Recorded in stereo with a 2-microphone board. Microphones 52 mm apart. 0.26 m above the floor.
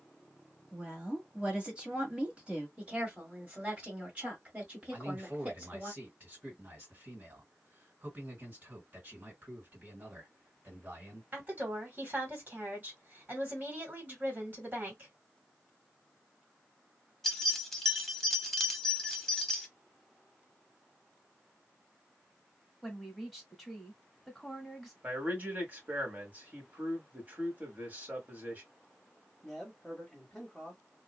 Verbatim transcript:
Well, what is it you want me to do? Be careful in selecting your chuck, that you pick I one that forward fits in my the seat to scrutinize the female, hoping against hope that she might prove to be another than Vian. At the door, he found his carriage, and was immediately driven to the bank. When we reached the tree, the coroner... By rigid experiments, he proved the truth of this supposition. Neb, Herbert, and Pencroft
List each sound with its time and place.
0.7 s a woman speaking: 20° right (ahead or behind), 1.3 m
2.8 s a woman speaking: 30° right (ahead or behind), 1.3 m
4.9 s a man speaking: 35° right (ahead or behind), 1.9 m
11.3 s a woman speaking: 35° right (ahead or behind), 1.7 m
17.2 s keys jangling: 5° left (ahead or behind), 0.8 m
22.8 s a woman speaking: centre (ahead or behind), 1.3 m
25.0 s a man speaking: 35° right (ahead or behind), 1.4 m
29.4 s a man speaking: 5° left (ahead or behind), 0.9 m